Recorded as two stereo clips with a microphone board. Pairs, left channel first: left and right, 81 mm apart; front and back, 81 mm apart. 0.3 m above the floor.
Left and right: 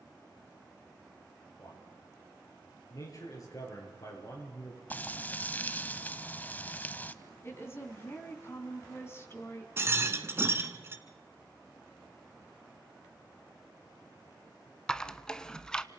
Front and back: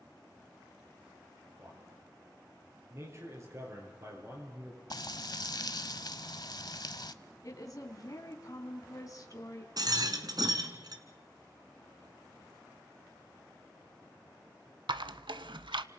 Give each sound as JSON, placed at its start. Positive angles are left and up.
{"t": 1.6, "sound": "a man speaking", "azimuth_deg": 130, "distance_m": 8.0}
{"t": 4.9, "sound": "frying", "azimuth_deg": 25, "distance_m": 0.6}
{"t": 7.4, "sound": "a woman speaking", "azimuth_deg": 35, "distance_m": 3.0}
{"t": 9.8, "sound": "a rattle", "azimuth_deg": -150, "distance_m": 1.5}
{"t": 14.9, "sound": "a squeak", "azimuth_deg": 170, "distance_m": 0.5}